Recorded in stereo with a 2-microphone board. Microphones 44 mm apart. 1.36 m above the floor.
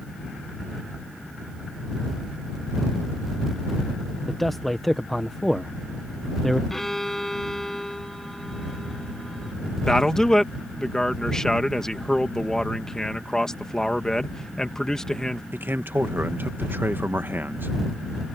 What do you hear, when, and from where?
4.3 s a man speaking: 5° left (ahead or behind)
6.7 s a violin: 10° left (ahead or behind)
9.9 s a man speaking: 10° left (ahead or behind)
15.5 s a man speaking: 50° right (ahead or behind)